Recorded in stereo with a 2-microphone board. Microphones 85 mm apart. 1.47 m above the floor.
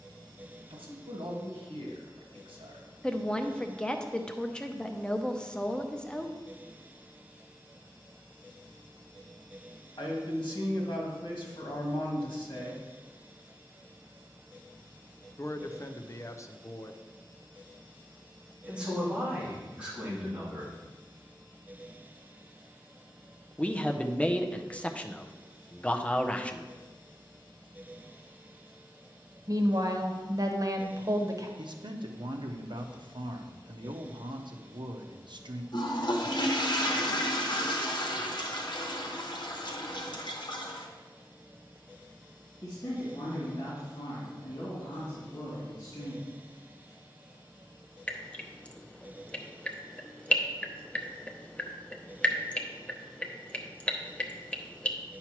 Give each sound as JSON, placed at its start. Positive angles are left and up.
{"t": 0.7, "sound": "a man speaking", "side_deg": -80, "distance_m": 1.5}
{"t": 3.0, "sound": "a woman speaking", "side_deg": 10, "distance_m": 0.6}
{"t": 10.0, "sound": "a man speaking", "side_deg": 60, "distance_m": 2.0}
{"t": 15.4, "sound": "a man speaking", "side_deg": 35, "distance_m": 0.6}
{"t": 18.7, "sound": "a man speaking", "side_deg": -15, "distance_m": 3.0}
{"t": 23.6, "sound": "a man speaking", "side_deg": 15, "distance_m": 0.6}
{"t": 29.5, "sound": "a woman speaking", "side_deg": -40, "distance_m": 0.8}
{"t": 31.6, "sound": "a man speaking", "side_deg": -65, "distance_m": 0.7}
{"t": 35.7, "sound": "a toilet flushing", "side_deg": 60, "distance_m": 0.9}
{"t": 42.6, "sound": "a man speaking", "side_deg": 60, "distance_m": 2.5}
{"t": 48.1, "sound": "dripping", "side_deg": 15, "distance_m": 0.6}